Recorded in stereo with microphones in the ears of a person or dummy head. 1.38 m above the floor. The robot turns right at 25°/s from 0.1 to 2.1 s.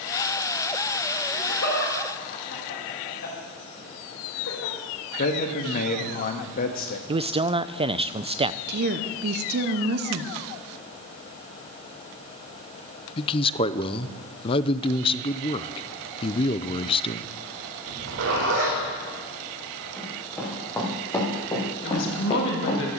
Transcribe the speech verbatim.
Bed had been made on a bedstick. It was still not finished when Step. Dear, be still and listen. I think he's quite well, and I've been doing some good work. He wheeled where he stood.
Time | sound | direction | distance
1.3 | laughter | 80° left | 6.5 m
5.2 | a man speaking | 45° left (ahead or behind) | 1.6 m
7.1 | a man speaking | 30° right (ahead or behind) | 0.6 m
8.7 | a woman speaking | 55° right (ahead or behind) | 0.7 m
13.2 | a man speaking | 30° left (ahead or behind) | 0.6 m
17.9 | a zipper | 80° right | 4 m
20.0 | running footsteps | 10° left (ahead or behind) | 7.5 m
21.8 | a woman speaking | 75° left (ahead or behind) | 5 m